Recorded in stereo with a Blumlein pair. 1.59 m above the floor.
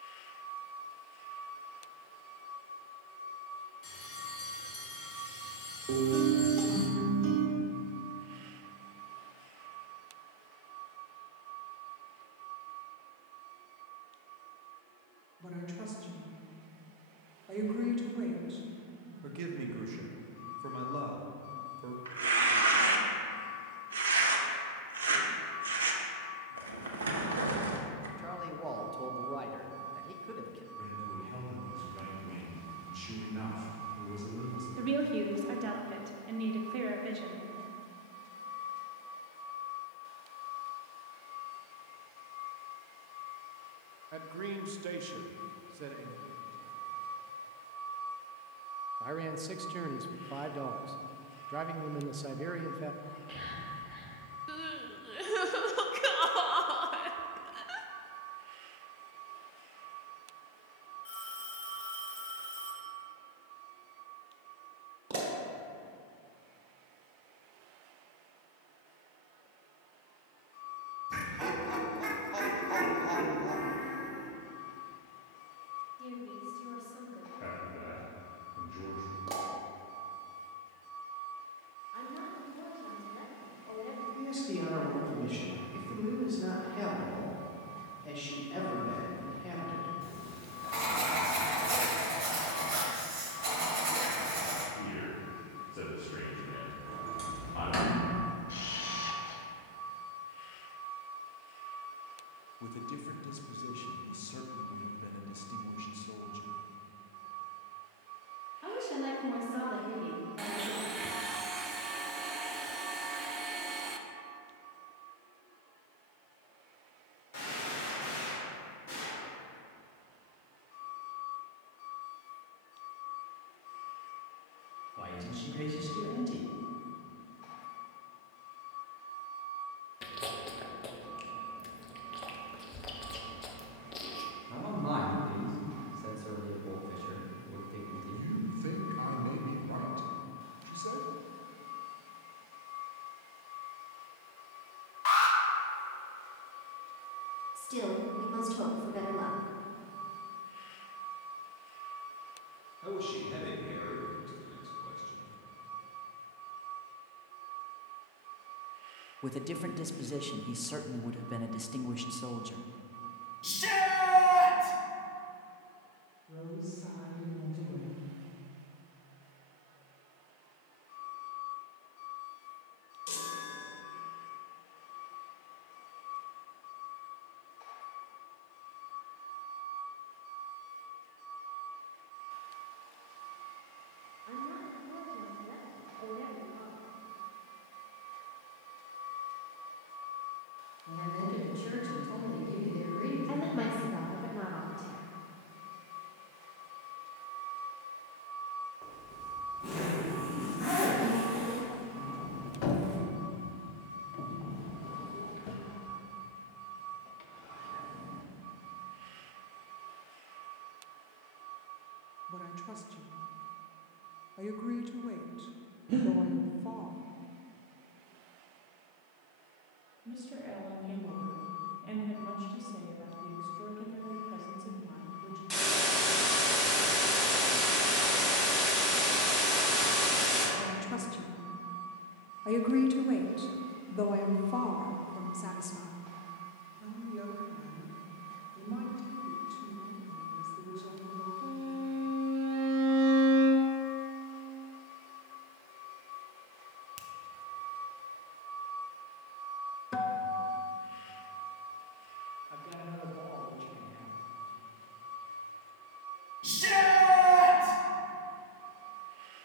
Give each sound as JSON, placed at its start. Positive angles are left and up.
{"t": 3.8, "sound": "a bell", "azimuth_deg": 40, "distance_m": 1.4}
{"t": 5.9, "sound": "a guitar", "azimuth_deg": -45, "distance_m": 1.2}
{"t": 15.4, "sound": "a woman speaking", "azimuth_deg": -20, "distance_m": 1.7}
{"t": 19.2, "sound": "a man speaking", "azimuth_deg": -45, "distance_m": 0.8}
{"t": 22.1, "sound": "tearing paper", "azimuth_deg": -70, "distance_m": 0.6}
{"t": 28.2, "sound": "a man speaking", "azimuth_deg": -15, "distance_m": 0.9}
{"t": 30.7, "sound": "a man speaking", "azimuth_deg": -20, "distance_m": 1.8}
{"t": 34.8, "sound": "a woman speaking", "azimuth_deg": -35, "distance_m": 1.0}
{"t": 44.1, "sound": "a man speaking", "azimuth_deg": -50, "distance_m": 0.5}
{"t": 49.0, "sound": "a man speaking", "azimuth_deg": -25, "distance_m": 0.5}
{"t": 53.0, "sound": "whispering", "azimuth_deg": -20, "distance_m": 2.5}
{"t": 54.5, "sound": "crying", "azimuth_deg": -10, "distance_m": 0.5}
{"t": 61.0, "sound": "a phone ringing", "azimuth_deg": 60, "distance_m": 1.6}
{"t": 65.1, "sound": "a pop", "azimuth_deg": -60, "distance_m": 1.2}
{"t": 71.1, "sound": "laughter", "azimuth_deg": -20, "distance_m": 1.5}
{"t": 76.0, "sound": "a woman speaking", "azimuth_deg": -15, "distance_m": 2.0}
{"t": 77.4, "sound": "a man speaking", "azimuth_deg": 45, "distance_m": 1.0}
{"t": 79.3, "sound": "a pop", "azimuth_deg": -20, "distance_m": 1.4}
{"t": 81.9, "sound": "a woman speaking", "azimuth_deg": 55, "distance_m": 1.3}
{"t": 84.1, "sound": "a man speaking", "azimuth_deg": 10, "distance_m": 2.0}
{"t": 90.0, "sound": "writing", "azimuth_deg": -45, "distance_m": 1.5}
{"t": 94.8, "sound": "a man speaking", "azimuth_deg": 50, "distance_m": 1.4}
{"t": 96.9, "sound": "a sliding door", "azimuth_deg": 35, "distance_m": 1.9}
{"t": 98.5, "sound": "a camera shutter", "azimuth_deg": 65, "distance_m": 0.6}
{"t": 102.6, "sound": "a man speaking", "azimuth_deg": 60, "distance_m": 0.5}
{"t": 108.6, "sound": "a woman speaking", "azimuth_deg": 5, "distance_m": 2.0}
{"t": 110.4, "sound": "a blender", "azimuth_deg": -20, "distance_m": 0.5}
{"t": 117.3, "sound": "a gunshot", "azimuth_deg": 60, "distance_m": 2.5}
{"t": 125.0, "sound": "a man speaking", "azimuth_deg": -20, "distance_m": 2.5}
{"t": 130.0, "sound": "chewing", "azimuth_deg": 25, "distance_m": 0.9}
{"t": 134.5, "sound": "a man speaking", "azimuth_deg": -35, "distance_m": 1.6}
{"t": 138.1, "sound": "a man speaking", "azimuth_deg": -70, "distance_m": 0.7}
{"t": 145.1, "sound": "an alarm", "azimuth_deg": 50, "distance_m": 1.1}
{"t": 147.6, "sound": "a woman speaking", "azimuth_deg": 15, "distance_m": 2.0}
{"t": 152.8, "sound": "a man speaking", "azimuth_deg": 15, "distance_m": 1.9}
{"t": 159.2, "sound": "a man speaking", "azimuth_deg": 5, "distance_m": 0.6}
{"t": 163.4, "sound": "a shout", "azimuth_deg": 10, "distance_m": 1.5}
{"t": 166.3, "sound": "a woman speaking", "azimuth_deg": 20, "distance_m": 1.6}
{"t": 173.1, "sound": "a chime", "azimuth_deg": 60, "distance_m": 0.7}
{"t": 184.3, "sound": "a woman speaking", "azimuth_deg": -50, "distance_m": 0.7}
{"t": 190.9, "sound": "a woman speaking", "azimuth_deg": 50, "distance_m": 1.6}
{"t": 193.3, "sound": "a woman speaking", "azimuth_deg": 5, "distance_m": 0.6}
{"t": 198.8, "sound": "a zipper", "azimuth_deg": 5, "distance_m": 1.9}
{"t": 202.0, "sound": "a sliding door", "azimuth_deg": 40, "distance_m": 0.7}
{"t": 212.3, "sound": "a woman speaking", "azimuth_deg": 5, "distance_m": 0.6}
{"t": 215.9, "sound": "breathing", "azimuth_deg": -40, "distance_m": 1.0}
{"t": 220.1, "sound": "a woman speaking", "azimuth_deg": -15, "distance_m": 1.8}
{"t": 225.5, "sound": "a hiss", "azimuth_deg": 5, "distance_m": 1.9}
{"t": 230.6, "sound": "a woman speaking", "azimuth_deg": 30, "distance_m": 0.8}
{"t": 236.8, "sound": "a woman speaking", "azimuth_deg": -20, "distance_m": 1.9}
{"t": 241.4, "sound": "a violin", "azimuth_deg": -45, "distance_m": 0.5}
{"t": 247.0, "sound": "a finger snap", "azimuth_deg": -35, "distance_m": 0.6}
{"t": 249.9, "sound": "a guitar", "azimuth_deg": 15, "distance_m": 0.7}
{"t": 252.5, "sound": "a man speaking", "azimuth_deg": -30, "distance_m": 1.4}
{"t": 256.4, "sound": "a shout", "azimuth_deg": -45, "distance_m": 1.1}